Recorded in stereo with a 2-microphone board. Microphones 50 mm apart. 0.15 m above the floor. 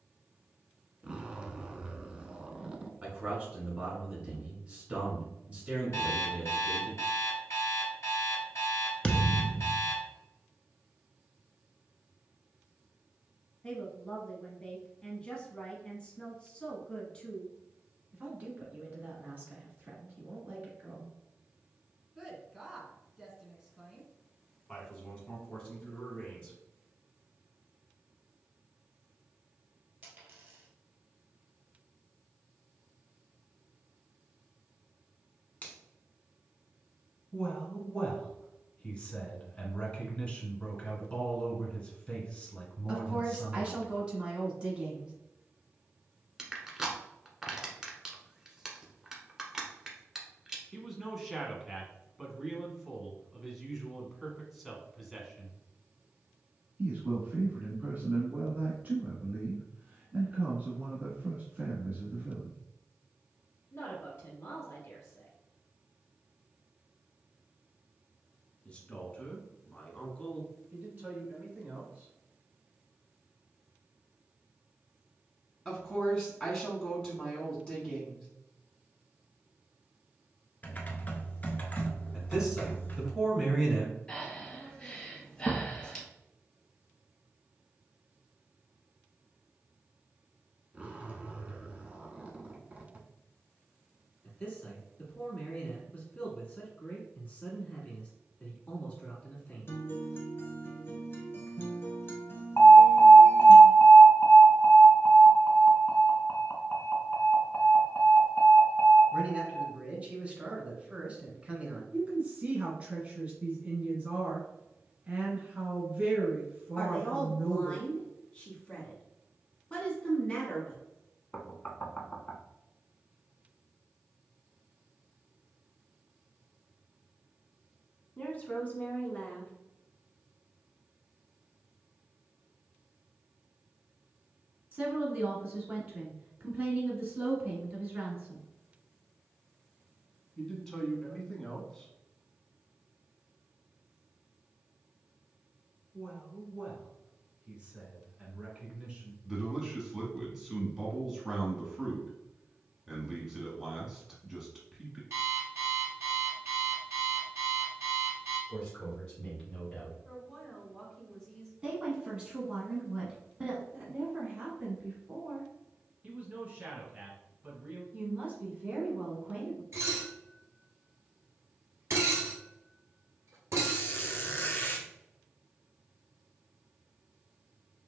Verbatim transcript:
I crouched in the bottom of the dinghy, stunned and staring blatantly at the gilded... They looked lovely when baked, and just right, and smelled so good, too. If I do put you into that mask I have threatened, you won't like it, girl. Good God, Destin exclaimed. Life was once more coursing through her veins. "Well, well," he said, and recognition broke out all over his face like morning sunlight. Of course, I shall go to my old diggings. He was no Shadowcat, but real and full of his usual and perfect self-possession. He is well favored in person and well liked too, I believe, and comes of one of the first families of the villa. Not above ten miles, I dare say. His daughter, my uncle... He didn't tell you anything else? Of course, I shall go to my old diggings. At this sight, the poor marionette At this sight, the poor marionette was filled with such great and sudden happiness that he almost dropped in a faint. Running after the bridge, he was startled at first at coming on. You can see how treacherous these Indians are, and how very far Are they all from noble. Blind? She fretted. What is the matter with Nurse Rosemary laughed. Several of the officers went to him, complaining of the slow payment of his ransom. He didn't tell you anything else? "Well, well," he said, and recognition... The delicious liquid soon bubbles round the fruit, and leaves it at last just peeping. Horse coverts make no doubt. For a while, walking was easy. They went first for water and wood, but it... That never happened before. He was no Shadowcat, but real... You must be very well acquainted with...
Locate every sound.
1.0 s a zipper: 20° right (ahead or behind), 0.6 m
3.0 s a man speaking: 25° right (ahead or behind), 2 m
5.9 s an alarm clock: 65° left (ahead or behind), 1.9 m
9.0 s a thud: 25° left (ahead or behind), 0.7 m
13.6 s a woman speaking: 20° left (ahead or behind), 1.1 m
18.1 s a woman speaking: 40° right (ahead or behind), 1.9 m
22.1 s a woman speaking: 10° right (ahead or behind), 1.4 m
24.7 s a man speaking: 15° left (ahead or behind), 1.4 m
30.0 s a dropped coin: 40° right (ahead or behind), 1.8 m
35.6 s a finger snap: 30° left (ahead or behind), 1.3 m
37.3 s a man speaking: 20° left (ahead or behind), 1.3 m
42.9 s a woman speaking: 20° right (ahead or behind), 1.7 m
46.4 s crushing: 10° right (ahead or behind), 1.1 m
50.7 s a man speaking: 5° right (ahead or behind), 1.1 m
56.8 s a man speaking: 35° right (ahead or behind), 1.3 m
63.7 s a woman speaking: 50° left (ahead or behind), 1.7 m
68.7 s a man speaking: 20° left (ahead or behind), 1.1 m
70.7 s a man speaking: 35° right (ahead or behind), 2.0 m
75.7 s a woman speaking: 15° left (ahead or behind), 1.2 m
80.6 s typing on a keyboard: 35° left (ahead or behind), 0.8 m
82.1 s a man speaking: 10° right (ahead or behind), 1.7 m
84.1 s breathing: 20° left (ahead or behind), 1.5 m
90.7 s a zipper: 25° right (ahead or behind), 0.9 m
94.2 s a man speaking: 30° left (ahead or behind), 1.8 m
99.7 s a guitar: 50° left (ahead or behind), 1.1 m
102.6 s an alarm: 35° left (ahead or behind), 0.9 m
109.1 s a man speaking: 25° right (ahead or behind), 1.3 m
111.9 s a woman speaking: 25° right (ahead or behind), 1.9 m
116.8 s a woman speaking: 20° left (ahead or behind), 1.5 m
121.3 s knocking: 25° left (ahead or behind), 0.8 m
128.2 s a woman speaking: 30° left (ahead or behind), 1.2 m
134.7 s a woman speaking: 35° right (ahead or behind), 1.6 m
140.4 s a man speaking: 10° left (ahead or behind), 1.1 m
145.9 s a man speaking: 25° right (ahead or behind), 1.6 m
149.2 s a man speaking: 5° right (ahead or behind), 1.1 m
155.1 s an alarm clock: 60° right (ahead or behind), 2 m
158.5 s a man speaking: 20° left (ahead or behind), 1.5 m
160.1 s a woman speaking: 5° left (ahead or behind), 1.7 m
161.6 s a woman speaking: 20° right (ahead or behind), 1.1 m
163.7 s a woman speaking: 25° right (ahead or behind), 1.9 m
166.0 s a man speaking: 30° right (ahead or behind), 1.6 m
167.9 s a woman speaking: 35° right (ahead or behind), 1.5 m
169.7 s dishes clattering: 65° right (ahead or behind), 1.6 m
173.6 s a squeak: 40° left (ahead or behind), 0.8 m